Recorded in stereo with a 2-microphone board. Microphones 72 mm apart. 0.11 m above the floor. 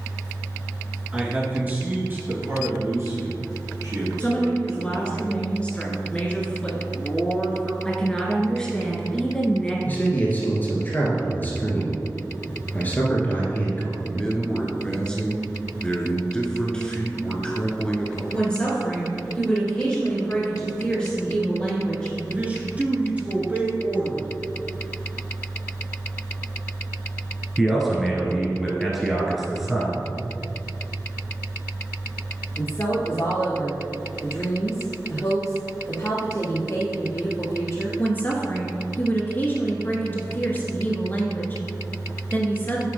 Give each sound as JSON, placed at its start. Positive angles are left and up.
{"t": 1.1, "sound": "a man speaking", "side_deg": -15, "distance_m": 1.3}
{"t": 4.2, "sound": "a woman speaking", "side_deg": 15, "distance_m": 1.1}
{"t": 7.8, "sound": "a woman speaking", "side_deg": 10, "distance_m": 1.2}
{"t": 9.8, "sound": "a man speaking", "side_deg": 25, "distance_m": 1.5}
{"t": 14.0, "sound": "a man speaking", "side_deg": 10, "distance_m": 1.1}
{"t": 18.3, "sound": "a woman speaking", "side_deg": 15, "distance_m": 1.7}
{"t": 22.3, "sound": "a man speaking", "side_deg": -20, "distance_m": 1.1}
{"t": 27.6, "sound": "a man speaking", "side_deg": -5, "distance_m": 1.5}
{"t": 32.6, "sound": "a woman speaking", "side_deg": 40, "distance_m": 2.0}
{"t": 38.0, "sound": "a woman speaking", "side_deg": 25, "distance_m": 1.2}